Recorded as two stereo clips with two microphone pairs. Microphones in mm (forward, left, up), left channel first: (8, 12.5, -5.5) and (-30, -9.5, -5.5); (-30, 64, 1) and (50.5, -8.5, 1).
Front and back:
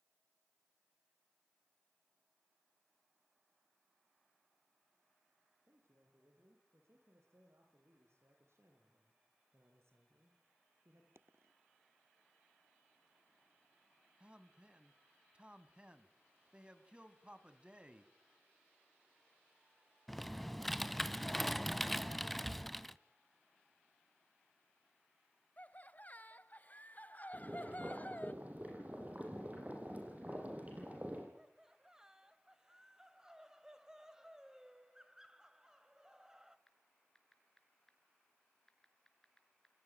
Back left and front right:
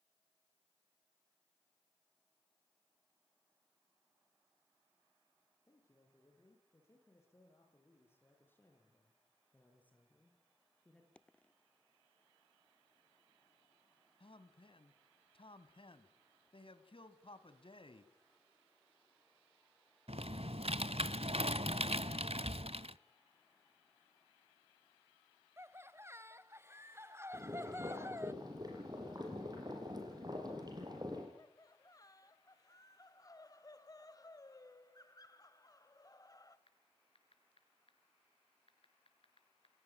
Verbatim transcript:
Thank you, Uncle Wiggily, for taking the fur off the leaves so I could shine on them, went on Miss Huntley. He had... Tom Penn, Tom Penn, they have killed Papa Day.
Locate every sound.
5.7 s a man speaking: 160° right, 9.5 m; by 11.1 s 140° right, 7 m
11.2 s a dropped coin: 145° right, 0.9 m
14.2 s a man speaking: 150° left, 2 m
20.1 s typing on a keyboard: 55° right, 0.6 m
25.6 s laughter: 10° left, 1.4 m
27.3 s boiling: 95° right, 7.5 m
31.4 s laughter: 145° left, 1.6 m
36.7 s typing on a keyboard: 115° left, 3.5 m